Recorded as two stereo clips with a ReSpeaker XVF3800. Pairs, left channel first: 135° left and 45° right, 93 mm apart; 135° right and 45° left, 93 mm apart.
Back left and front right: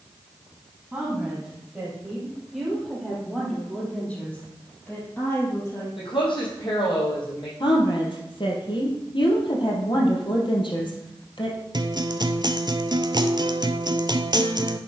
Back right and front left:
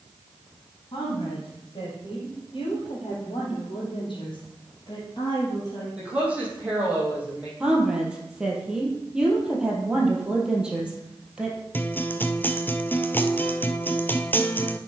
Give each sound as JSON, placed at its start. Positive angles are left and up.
{"t": 0.9, "sound": "a woman speaking", "azimuth_deg": -120, "distance_m": 4.0}
{"t": 6.0, "sound": "a woman speaking", "azimuth_deg": 120, "distance_m": 4.0}
{"t": 7.6, "sound": "a woman speaking", "azimuth_deg": 125, "distance_m": 2.5}
{"t": 11.7, "sound": "a guitar", "azimuth_deg": -70, "distance_m": 0.5}